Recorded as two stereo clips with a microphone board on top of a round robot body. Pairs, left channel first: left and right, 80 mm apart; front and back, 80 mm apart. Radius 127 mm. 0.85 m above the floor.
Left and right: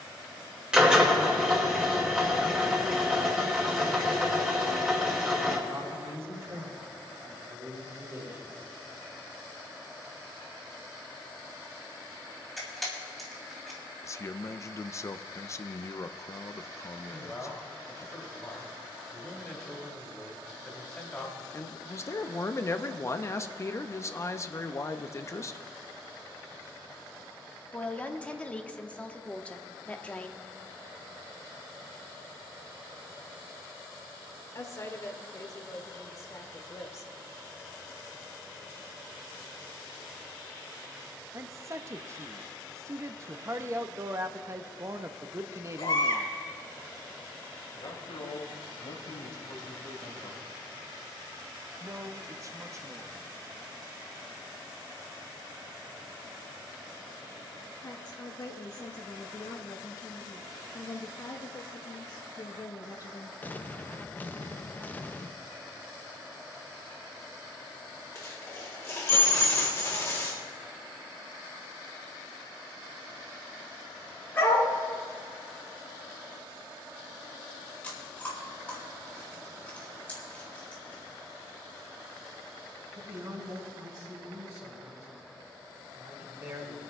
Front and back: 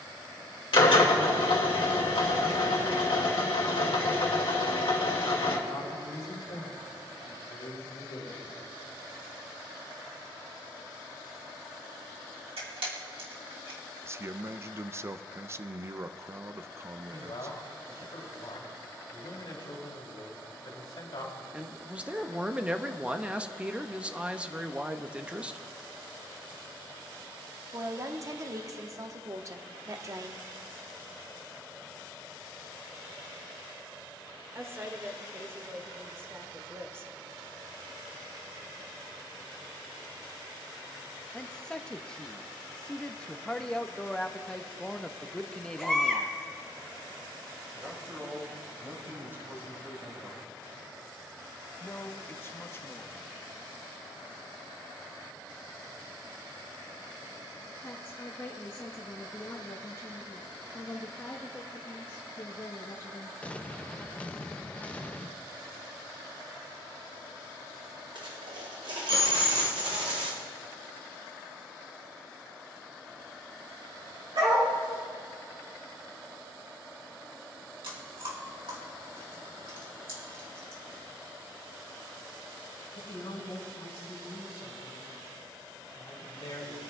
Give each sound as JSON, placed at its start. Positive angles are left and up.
{"t": 0.7, "sound": "a drill", "azimuth_deg": -10, "distance_m": 2.0}
{"t": 5.7, "sound": "a man speaking", "azimuth_deg": -35, "distance_m": 3.5}
{"t": 12.6, "sound": "a camera shutter", "azimuth_deg": 180, "distance_m": 2.5}
{"t": 14.0, "sound": "a man speaking", "azimuth_deg": 130, "distance_m": 0.5}
{"t": 17.1, "sound": "a man speaking", "azimuth_deg": 15, "distance_m": 2.5}
{"t": 21.5, "sound": "a man speaking", "azimuth_deg": 115, "distance_m": 0.8}
{"t": 27.7, "sound": "a woman speaking", "azimuth_deg": 160, "distance_m": 1.1}
{"t": 34.5, "sound": "a woman speaking", "azimuth_deg": 130, "distance_m": 1.4}
{"t": 41.3, "sound": "a man speaking", "azimuth_deg": -75, "distance_m": 0.7}
{"t": 45.8, "sound": "a baby crying", "azimuth_deg": 85, "distance_m": 4.0}
{"t": 47.8, "sound": "a man speaking", "azimuth_deg": 115, "distance_m": 3.5}
{"t": 51.8, "sound": "a man speaking", "azimuth_deg": -55, "distance_m": 0.9}
{"t": 57.8, "sound": "a woman speaking", "azimuth_deg": 55, "distance_m": 1.1}
{"t": 63.4, "sound": "an explosion", "azimuth_deg": 55, "distance_m": 0.6}
{"t": 68.2, "sound": "a dropped coin", "azimuth_deg": 150, "distance_m": 1.5}
{"t": 74.3, "sound": "a dog barking", "azimuth_deg": 155, "distance_m": 4.0}
{"t": 77.8, "sound": "chewing", "azimuth_deg": 160, "distance_m": 3.0}
{"t": 83.0, "sound": "a man speaking", "azimuth_deg": -50, "distance_m": 3.0}